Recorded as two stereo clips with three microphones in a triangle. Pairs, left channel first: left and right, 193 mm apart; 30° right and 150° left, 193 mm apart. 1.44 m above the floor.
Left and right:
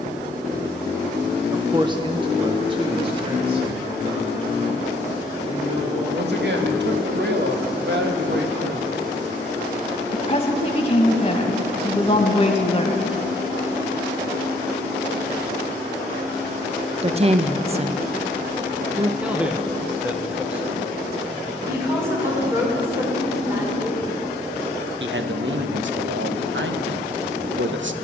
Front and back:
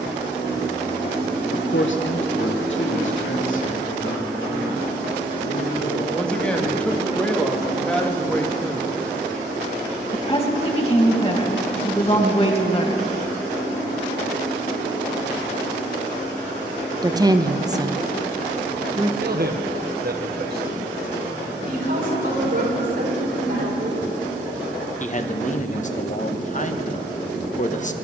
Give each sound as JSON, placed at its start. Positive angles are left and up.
{"t": 1.5, "sound": "a man speaking", "azimuth_deg": -20, "distance_m": 1.3}
{"t": 6.1, "sound": "a man speaking", "azimuth_deg": -115, "distance_m": 1.9}
{"t": 10.1, "sound": "a woman speaking", "azimuth_deg": 30, "distance_m": 2.0}
{"t": 17.0, "sound": "a woman speaking", "azimuth_deg": -140, "distance_m": 0.7}
{"t": 19.2, "sound": "a man speaking", "azimuth_deg": -175, "distance_m": 1.4}
{"t": 21.6, "sound": "a woman speaking", "azimuth_deg": -165, "distance_m": 5.0}
{"t": 25.0, "sound": "a man speaking", "azimuth_deg": -80, "distance_m": 1.1}